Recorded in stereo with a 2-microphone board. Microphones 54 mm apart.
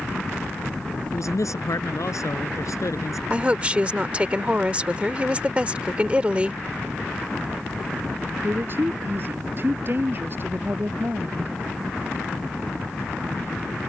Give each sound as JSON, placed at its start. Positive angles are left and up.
{"t": 1.1, "sound": "a man speaking", "side_deg": 75}
{"t": 3.3, "sound": "a woman speaking", "side_deg": -25}
{"t": 8.4, "sound": "a woman speaking", "side_deg": -40}